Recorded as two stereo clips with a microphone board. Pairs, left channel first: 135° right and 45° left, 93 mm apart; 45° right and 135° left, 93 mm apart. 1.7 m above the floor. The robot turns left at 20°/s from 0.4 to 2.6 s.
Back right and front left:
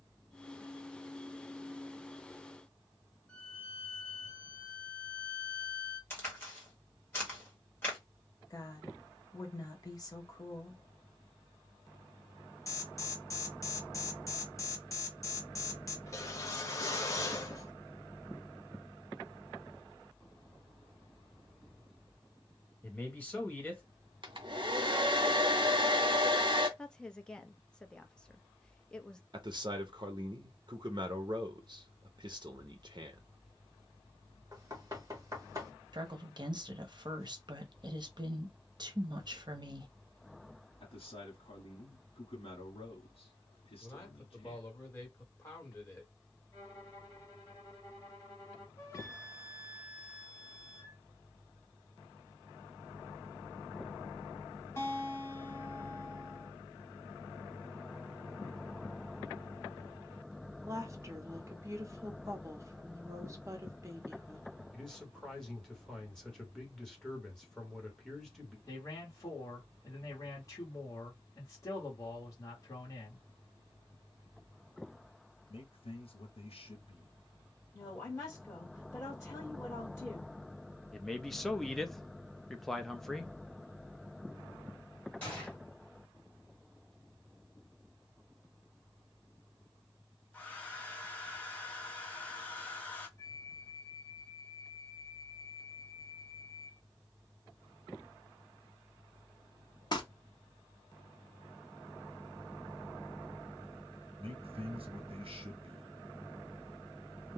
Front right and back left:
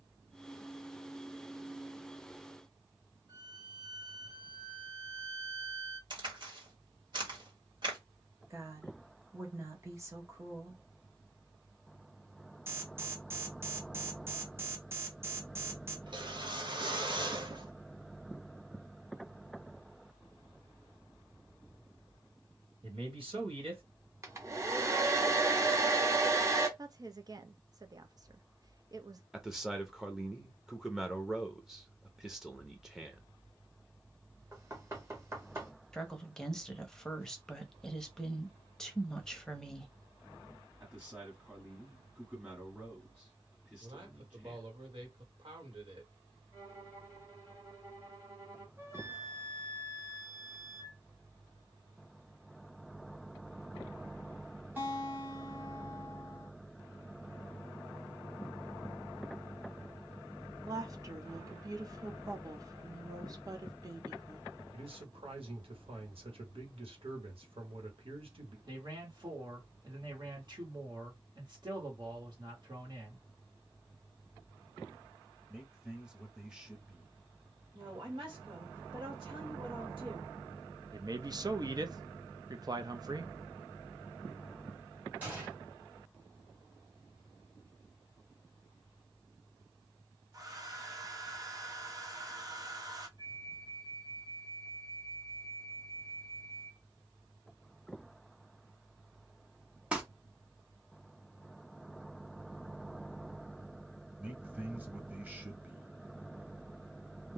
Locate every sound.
3.3 s a violin: 150° left, 1.1 m
6.1 s a crack: 160° left, 1.8 m
8.5 s a woman speaking: 175° right, 1.0 m
12.7 s an alarm: 175° right, 0.7 m
16.1 s a whoosh: 170° left, 0.8 m
22.8 s a man speaking: 150° left, 1.8 m
24.2 s a hair dryer: 75° left, 0.6 m
26.8 s a woman speaking: 150° left, 0.5 m
29.3 s a man speaking: 50° left, 0.6 m
34.5 s knocking: 90° left, 1.2 m
35.9 s a woman speaking: 35° left, 0.7 m
40.8 s a man speaking: 140° right, 1.2 m
43.8 s a man speaking: 160° left, 1.5 m
46.5 s a violin: straight behind, 1.7 m
48.8 s a flute: straight behind, 0.8 m
54.8 s a guitar: 170° right, 1.2 m
60.7 s a woman speaking: 95° left, 0.8 m
64.7 s a man speaking: 140° left, 1.2 m
68.7 s a man speaking: 170° left, 1.3 m
75.5 s a man speaking: 140° right, 1.0 m
77.7 s a woman speaking: 160° left, 1.5 m
80.9 s a man speaking: 140° left, 0.5 m
85.2 s a gunshot: 175° left, 1.6 m
90.3 s a hair dryer: 160° left, 0.8 m
93.2 s a flute: 170° left, 0.8 m
99.9 s crumpling: 150° right, 0.9 m
104.2 s a man speaking: 65° left, 0.8 m